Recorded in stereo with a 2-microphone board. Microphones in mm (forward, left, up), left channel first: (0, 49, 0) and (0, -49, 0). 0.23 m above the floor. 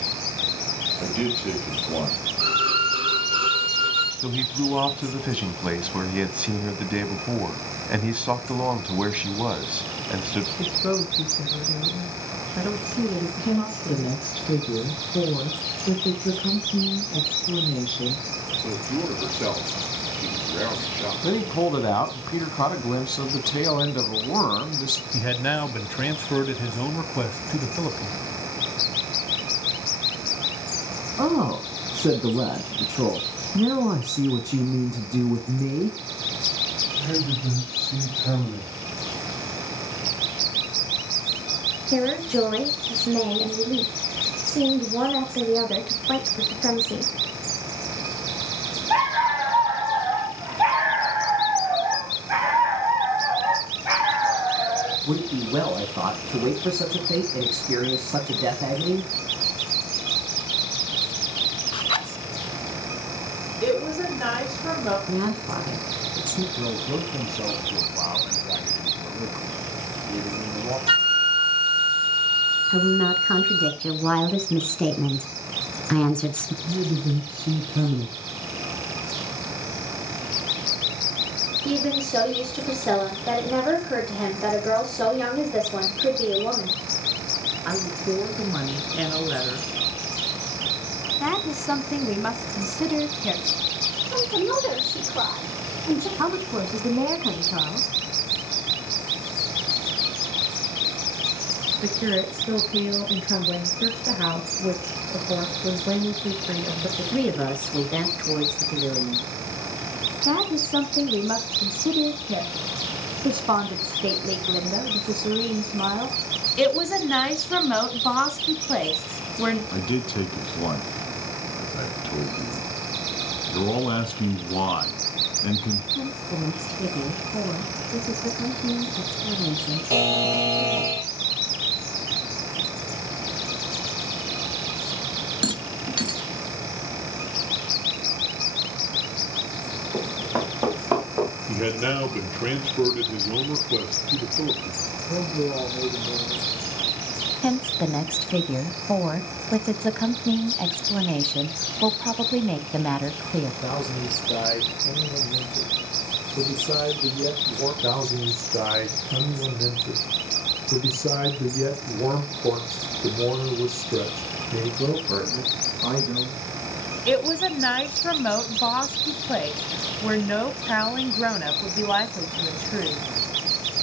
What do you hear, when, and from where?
1.0 s a man speaking: 15° left (ahead or behind), 5.5 m
2.4 s a violin: 65° right (ahead or behind), 1.5 m
4.2 s a man speaking: 15° right (ahead or behind), 1.1 m
10.6 s a woman speaking: 10° right (ahead or behind), 3 m
13.4 s a woman speaking: 60° left (ahead or behind), 3.5 m
18.6 s a man speaking: 20° right (ahead or behind), 6 m
21.2 s a man speaking: 45° left (ahead or behind), 1.6 m
25.1 s a man speaking: 20° left (ahead or behind), 1.1 m
31.2 s a man speaking: 35° right (ahead or behind), 1.7 m
37.0 s a man speaking: 40° left (ahead or behind), 7 m
41.9 s a woman speaking: 5° right (ahead or behind), 4 m
48.9 s a dog barking: 20° right (ahead or behind), 4 m
55.1 s a man speaking: 45° right (ahead or behind), 2 m
61.7 s a zipper: 65° left (ahead or behind), 0.8 m
63.6 s a woman speaking: 5° right (ahead or behind), 9.5 m
65.1 s a woman speaking: 50° right (ahead or behind), 2.5 m
66.5 s a man speaking: 40° right (ahead or behind), 1.7 m
70.9 s a flute: 60° right (ahead or behind), 1.7 m
72.7 s a woman speaking: 10° left (ahead or behind), 2.5 m
76.6 s a man speaking: 50° right (ahead or behind), 2.5 m
81.7 s a woman speaking: 5° left (ahead or behind), 9 m
87.7 s a woman speaking: 5° right (ahead or behind), 3.5 m
91.2 s a woman speaking: 5° right (ahead or behind), 1.8 m
94.1 s a woman speaking: 25° left (ahead or behind), 6 m
96.2 s a woman speaking: 40° right (ahead or behind), 2.0 m
101.8 s a woman speaking: 30° right (ahead or behind), 4.5 m
107.0 s a woman speaking: 10° left (ahead or behind), 4 m
110.2 s a woman speaking: 60° right (ahead or behind), 2 m
116.6 s a woman speaking: centre (ahead or behind), 1.9 m
119.7 s a man speaking: 55° left (ahead or behind), 1.8 m
126.0 s a woman speaking: 35° left (ahead or behind), 2.5 m
129.9 s a buzzer: 30° right (ahead or behind), 3 m
135.4 s a rattle: 50° right (ahead or behind), 0.7 m
139.9 s running footsteps: 15° right (ahead or behind), 7 m; by 141.3 s 20° right (ahead or behind), 8 m
141.5 s a man speaking: 15° right (ahead or behind), 5.5 m
145.1 s a man speaking: 45° left (ahead or behind), 4.5 m
147.4 s a woman speaking: 10° left (ahead or behind), 1.1 m
153.6 s a man speaking: 55° left (ahead or behind), 4 m
157.8 s a man speaking: 35° right (ahead or behind), 3.5 m
164.8 s a woman speaking: centre (ahead or behind), 3.5 m
167.1 s a woman speaking: 15° left (ahead or behind), 1.3 m